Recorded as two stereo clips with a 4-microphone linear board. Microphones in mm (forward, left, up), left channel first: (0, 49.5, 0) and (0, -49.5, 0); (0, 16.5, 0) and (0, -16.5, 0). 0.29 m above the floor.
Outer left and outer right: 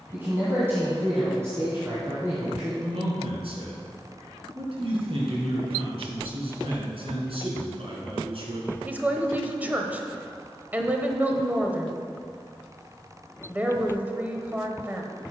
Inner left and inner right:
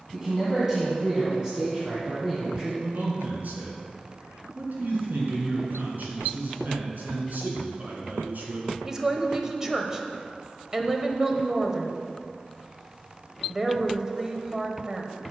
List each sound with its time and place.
0.1 s a man speaking: 20° right (ahead or behind), 1.9 m; by 2.7 s 30° right (ahead or behind), 3 m
2.8 s a man speaking: 70° right (ahead or behind), 3 m
8.8 s a woman speaking: 20° right (ahead or behind), 1.0 m